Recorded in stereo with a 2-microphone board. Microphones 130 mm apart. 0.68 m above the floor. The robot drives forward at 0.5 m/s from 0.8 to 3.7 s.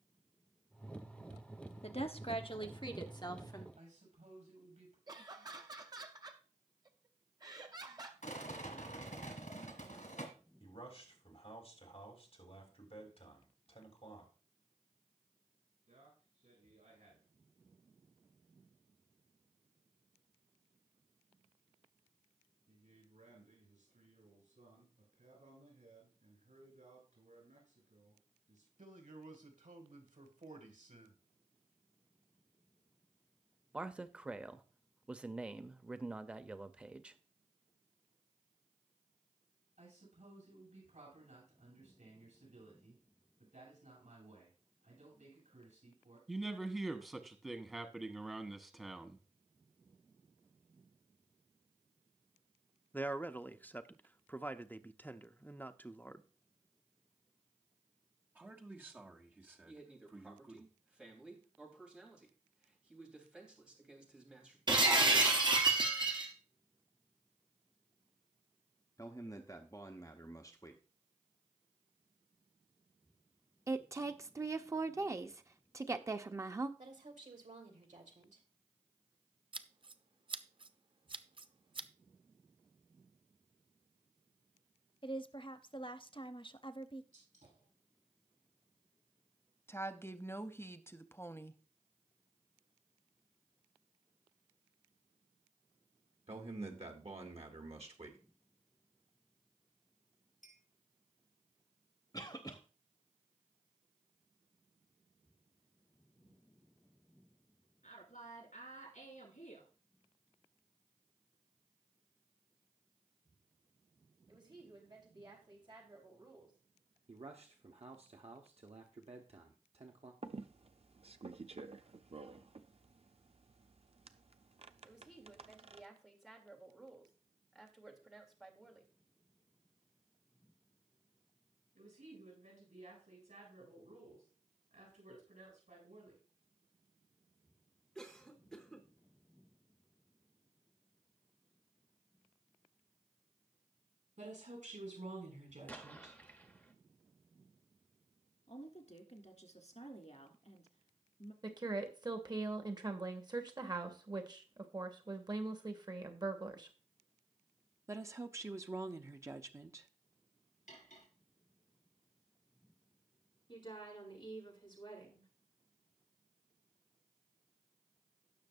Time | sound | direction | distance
1.8 | a woman speaking | 50° left (ahead or behind) | 0.9 m
3.8 | a man speaking | 80° right | 6.5 m
5.1 | laughter | 30° right (ahead or behind) | 0.7 m
8.2 | a rattle | 80° left | 1.9 m
10.6 | a man speaking | 50° left (ahead or behind) | 3 m
15.9 | a man speaking | 85° right | 8 m
22.7 | a man speaking | 80° right | 7.5 m
28.8 | a man speaking | 75° right (ahead or behind) | 2.0 m
33.7 | a man speaking | 10° right (ahead or behind) | 0.6 m
39.8 | a man speaking | 80° right | 9 m
46.3 | a man speaking | 5° right (ahead or behind) | 0.9 m
52.9 | a man speaking | 15° left (ahead or behind) | 0.5 m
58.4 | a man speaking | 15° right (ahead or behind) | 1.5 m
59.7 | a man speaking | 10° right (ahead or behind) | 3.5 m
64.7 | breaking glass | 35° right (ahead or behind) | 2 m
69.0 | a man speaking | 25° left (ahead or behind) | 0.8 m
73.7 | a woman speaking | 25° right (ahead or behind) | 0.6 m
76.8 | a woman speaking | 75° right (ahead or behind) | 2.5 m
79.5 | scissors | 40° right (ahead or behind) | 0.5 m
85.0 | a woman speaking | 40° left (ahead or behind) | 0.7 m
87.1 | a gunshot | 85° right | 6.5 m
89.7 | a woman speaking | 20° left (ahead or behind) | 0.6 m
96.3 | a man speaking | 50° right (ahead or behind) | 1.8 m
100.4 | a clink | 80° left | 6.5 m
102.1 | a cough | 30° left (ahead or behind) | 0.8 m
107.8 | a woman speaking | 75° left (ahead or behind) | 6 m
114.3 | a woman speaking | 35° right (ahead or behind) | 4 m
117.1 | a man speaking | 55° right (ahead or behind) | 0.9 m
120.2 | a squeak | 50° right (ahead or behind) | 0.6 m
124.8 | a woman speaking | 5° right (ahead or behind) | 2.5 m
131.8 | a woman speaking | 85° right | 8 m
137.9 | a cough | 5° left (ahead or behind) | 1.1 m
144.2 | a woman speaking | 85° right | 6 m
145.7 | an explosion | 10° left (ahead or behind) | 1.2 m
148.5 | a woman speaking | 60° left (ahead or behind) | 1.8 m
151.4 | a woman speaking | 30° right (ahead or behind) | 1.1 m
157.9 | a woman speaking | 25° right (ahead or behind) | 0.7 m
160.7 | cutlery clinking | 80° left | 5.5 m
163.5 | a woman speaking | 35° left (ahead or behind) | 7 m